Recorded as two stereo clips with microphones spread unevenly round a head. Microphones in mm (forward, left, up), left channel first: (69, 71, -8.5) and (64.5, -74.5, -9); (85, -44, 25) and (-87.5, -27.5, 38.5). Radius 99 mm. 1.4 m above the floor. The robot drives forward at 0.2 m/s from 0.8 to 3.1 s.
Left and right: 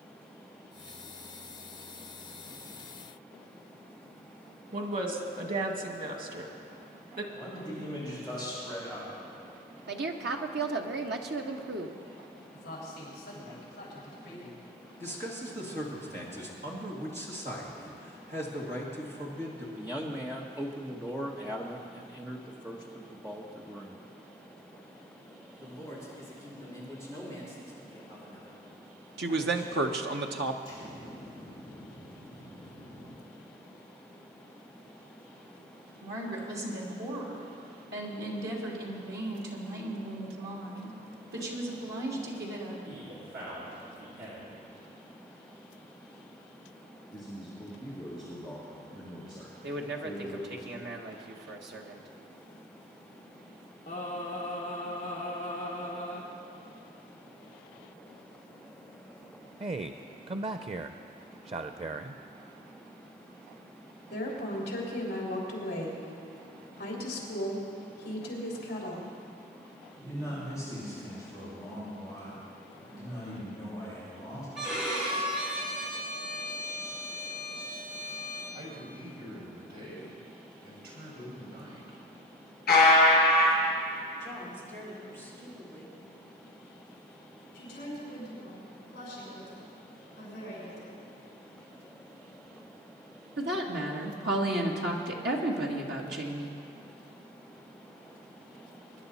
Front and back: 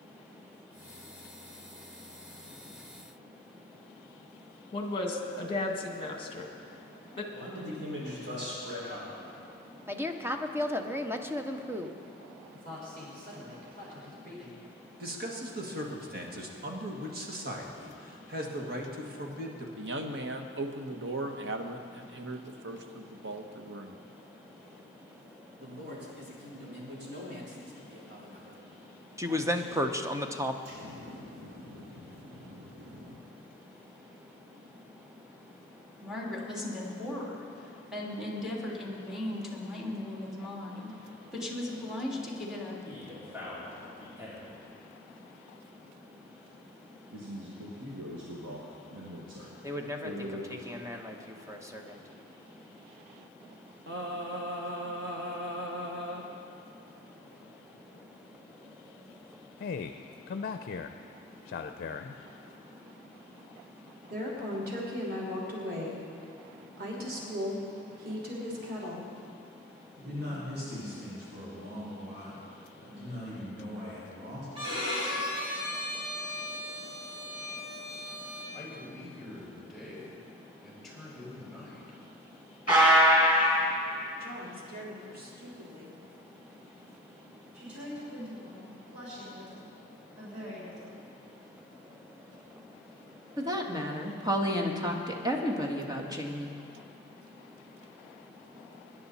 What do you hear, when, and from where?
4.7 s a woman speaking: 65° right, 2 m
7.3 s a man speaking: 170° right, 5.5 m
9.9 s a woman speaking: 105° right, 1.1 m
12.5 s a man speaking: 130° left, 5.5 m
15.0 s a man speaking: 150° right, 2 m
19.8 s a man speaking: 170° right, 1.1 m
25.6 s a man speaking: 160° right, 4.5 m
29.2 s a man speaking: 110° right, 0.9 m
30.6 s an explosion: 170° right, 5 m
36.0 s a woman speaking: 100° right, 3 m
42.9 s a man speaking: 110° right, 3 m
47.1 s a man speaking: straight behind, 1.9 m
49.6 s a man speaking: 110° right, 1.4 m
53.9 s singing: 145° left, 1.7 m
59.6 s a man speaking: 40° right, 0.6 m
64.1 s a woman speaking: 130° left, 3 m
70.0 s a man speaking: 160° right, 6 m
74.5 s a violin: 125° right, 5 m
78.5 s a man speaking: 95° right, 6 m
82.7 s a buzzer: 105° left, 4 m
84.2 s a woman speaking: 150° right, 3 m
87.5 s a woman speaking: 120° left, 6.5 m
93.4 s a woman speaking: 115° right, 1.7 m